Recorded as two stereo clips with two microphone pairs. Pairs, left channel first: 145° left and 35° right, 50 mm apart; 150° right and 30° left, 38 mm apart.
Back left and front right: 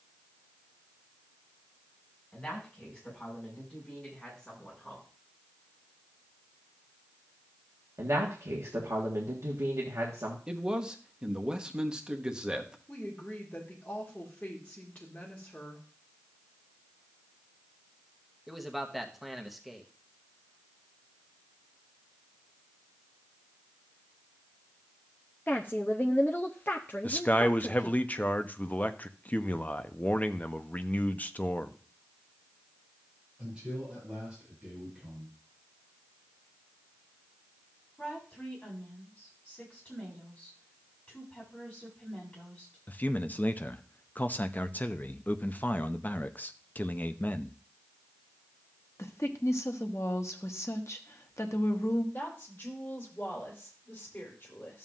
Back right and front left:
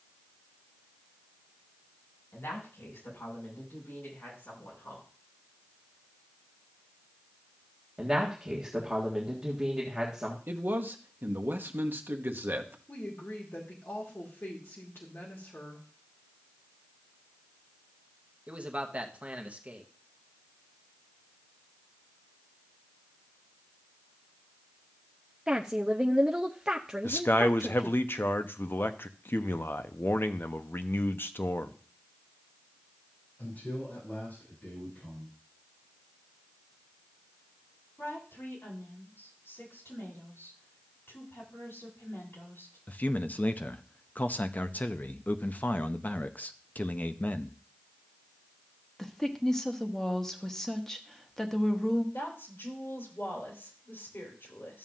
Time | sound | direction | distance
2.3 | a woman speaking | 140° right | 5 m
8.0 | a woman speaking | 45° right | 1.4 m
10.5 | a man speaking | 35° left | 1.0 m
12.9 | a woman speaking | 155° right | 1.9 m
18.5 | a man speaking | 50° left | 1.0 m
25.5 | a woman speaking | 100° left | 0.6 m
27.0 | a man speaking | 155° right | 0.6 m
33.4 | a man speaking | 120° right | 8 m
38.0 | a woman speaking | 145° right | 7.5 m
42.9 | a man speaking | 170° right | 0.5 m
49.0 | a woman speaking | 130° left | 1.1 m
52.1 | a woman speaking | 165° right | 3.5 m